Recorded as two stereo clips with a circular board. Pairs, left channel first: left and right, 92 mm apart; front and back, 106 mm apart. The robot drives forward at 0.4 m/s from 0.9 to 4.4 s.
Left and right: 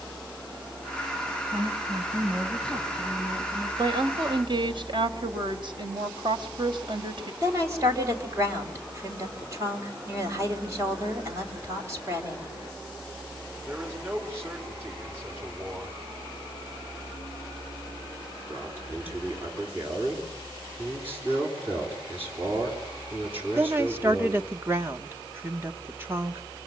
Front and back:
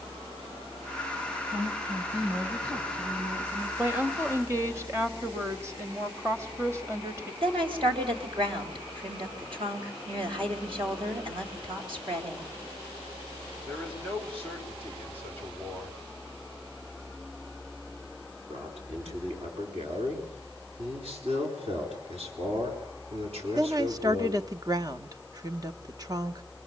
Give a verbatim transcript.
My uncle engaged afterwards in more prosperous undertakings. Then I started at the ground, trimmed up the trunk near the height of my shoulder, and let the top spread in. There is no certainty in such a war. Brought into the upper gallery, he still felt his fall through a terrestrial Then I started void. At the ground, trimmed up the trunk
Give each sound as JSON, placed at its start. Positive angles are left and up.
{"t": 1.5, "sound": "a woman speaking", "azimuth_deg": -135, "distance_m": 4.5}
{"t": 3.8, "sound": "a woman speaking", "azimuth_deg": -110, "distance_m": 1.8}
{"t": 7.4, "sound": "a woman speaking", "azimuth_deg": -145, "distance_m": 3.5}
{"t": 13.7, "sound": "a man speaking", "azimuth_deg": -155, "distance_m": 3.0}
{"t": 18.5, "sound": "a man speaking", "azimuth_deg": -160, "distance_m": 8.5}
{"t": 23.6, "sound": "a woman speaking", "azimuth_deg": -145, "distance_m": 0.9}